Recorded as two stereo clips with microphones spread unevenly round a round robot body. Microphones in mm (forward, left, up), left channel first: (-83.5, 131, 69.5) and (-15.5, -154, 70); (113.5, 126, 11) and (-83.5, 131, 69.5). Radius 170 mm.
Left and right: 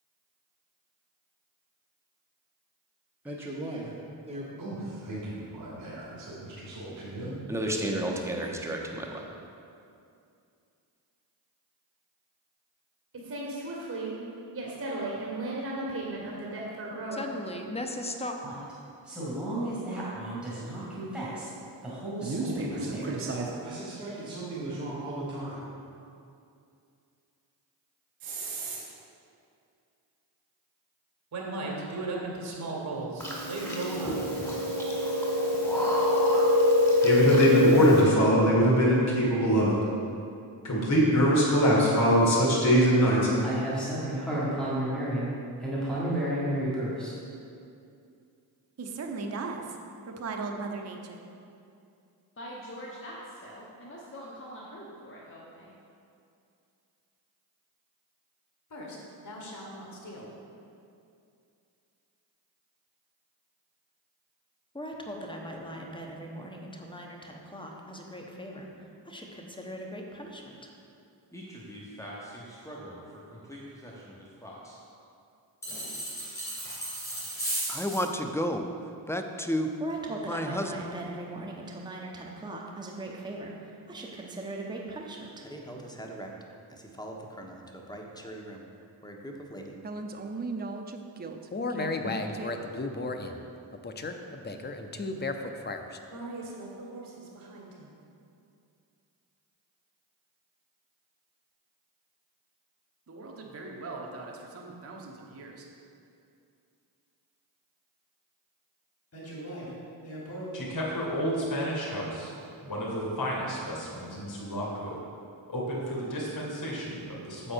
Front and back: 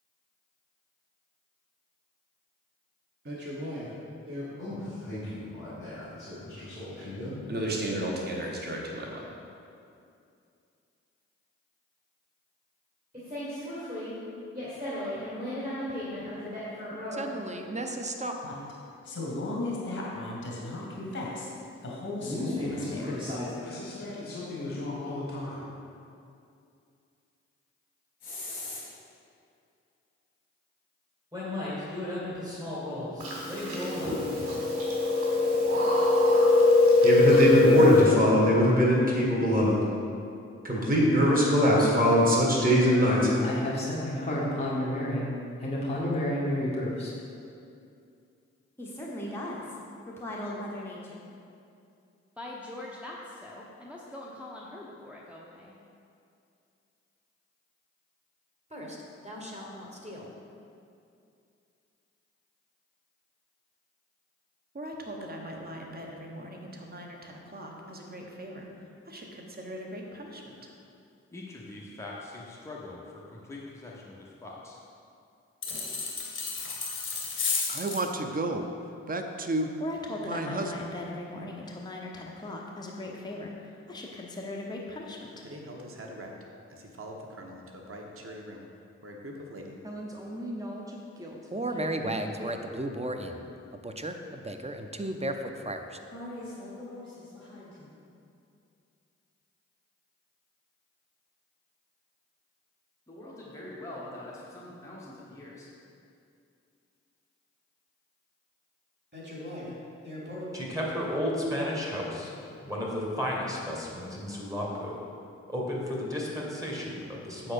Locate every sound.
3.2 s a man speaking: 160° right, 1.2 m; by 4.5 s 140° right, 1.7 m
4.6 s a man speaking: 70° right, 3 m
7.5 s a man speaking: 150° right, 1.1 m
13.1 s a woman speaking: 105° right, 2 m
17.1 s a woman speaking: 130° left, 0.8 m
18.4 s a woman speaking: 10° left, 2.5 m
22.2 s a man speaking: 105° right, 1.0 m
23.6 s a man speaking: 5° right, 3 m
28.2 s a hiss: 65° right, 3 m
31.3 s a man speaking: 100° right, 2 m
33.2 s chewing: straight behind, 2 m
37.0 s a man speaking: 125° left, 2.0 m
43.4 s a man speaking: 15° left, 1.6 m
48.8 s a woman speaking: 65° right, 1.0 m
52.4 s a woman speaking: 80° left, 1.0 m
58.7 s a woman speaking: 115° left, 2 m
64.8 s a woman speaking: 160° left, 1.1 m
71.3 s a man speaking: 30° left, 1.1 m
75.6 s a dropped coin: 20° left, 2.5 m
77.7 s a man speaking: 175° left, 0.6 m
79.8 s a woman speaking: 10° right, 0.9 m
85.4 s a man speaking: straight behind, 1.2 m
89.8 s a woman speaking: 90° right, 0.6 m
91.5 s a man speaking: 115° left, 0.7 m
96.1 s a woman speaking: 80° right, 2.5 m
103.1 s a man speaking: 60° right, 1.4 m
109.1 s a man speaking: 140° left, 3 m
110.5 s a man speaking: 100° left, 2.5 m